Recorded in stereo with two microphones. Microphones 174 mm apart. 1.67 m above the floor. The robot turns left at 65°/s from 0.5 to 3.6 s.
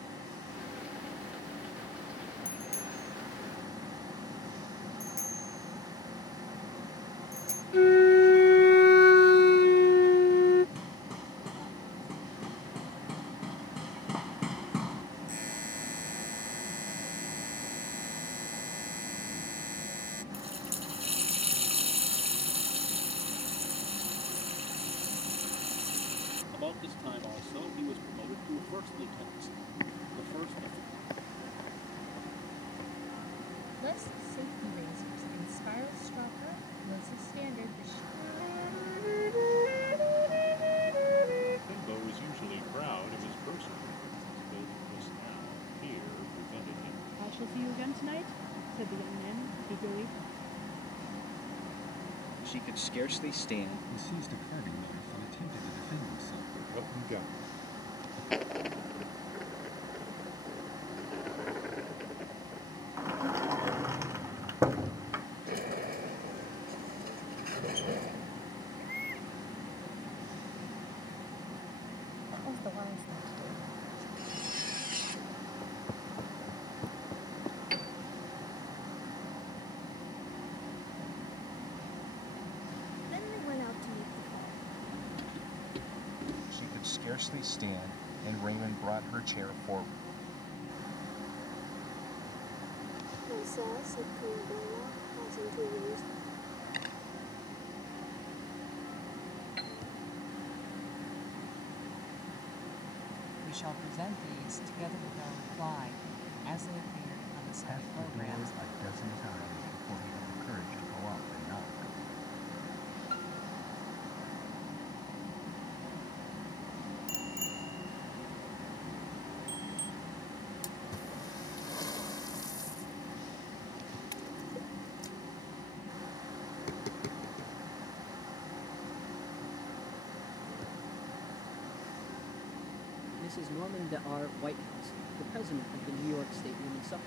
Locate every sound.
2.5 s a bicycle bell: 55° left (ahead or behind); by 7.6 s 20° right (ahead or behind)
7.7 s a flute: 75° left (ahead or behind)
10.8 s hammering: 5° right (ahead or behind)
15.3 s a buzzer: 55° right (ahead or behind)
20.3 s a running tap: 35° right (ahead or behind)
26.5 s a man speaking: 35° right (ahead or behind)
29.8 s typing on a keyboard: 25° left (ahead or behind)
33.8 s a woman speaking: 75° right (ahead or behind)
38.1 s a flute: 60° right (ahead or behind)
41.7 s a man speaking: 35° left (ahead or behind)
47.2 s a woman speaking: 45° right (ahead or behind)
52.5 s a man speaking: 70° left (ahead or behind)
53.9 s a man speaking: 85° left
56.5 s a man speaking: 50° right (ahead or behind)
58.3 s a dropped coin: centre (ahead or behind)
63.0 s a sliding door: 15° right (ahead or behind)
65.5 s a sliding door: 65° right (ahead or behind)
68.8 s a baby crying: 70° right (ahead or behind)
72.3 s a woman speaking: 25° right (ahead or behind)
74.2 s a zipper: 55° right (ahead or behind)
75.6 s footsteps: 20° left (ahead or behind); by 77.6 s 25° left (ahead or behind)
77.7 s a piano: 55° right (ahead or behind)
83.1 s a woman speaking: 85° left
84.8 s cutlery clinking: 35° right (ahead or behind)
86.5 s a man speaking: 25° right (ahead or behind)
93.3 s a woman speaking: 15° right (ahead or behind)
96.7 s cutlery clinking: 55° left (ahead or behind)
99.6 s a piano: 75° right (ahead or behind)
103.4 s a woman speaking: centre (ahead or behind)
107.7 s a man speaking: 5° left (ahead or behind)
113.1 s a piano: 40° right (ahead or behind)
117.1 s a bicycle bell: 70° right (ahead or behind)
120.6 s a splash: 25° left (ahead or behind)
126.5 s tapping: 85° left
133.2 s a man speaking: centre (ahead or behind)